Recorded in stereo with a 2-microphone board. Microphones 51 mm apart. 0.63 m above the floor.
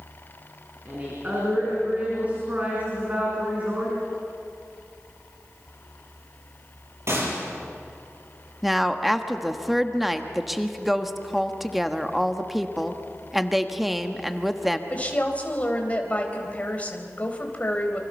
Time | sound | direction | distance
0.8 | a woman speaking | 30° right (ahead or behind) | 6 m
7.1 | a gunshot | 60° right (ahead or behind) | 7.5 m
8.6 | a woman speaking | centre (ahead or behind) | 1.2 m
14.9 | a woman speaking | 30° left (ahead or behind) | 3.5 m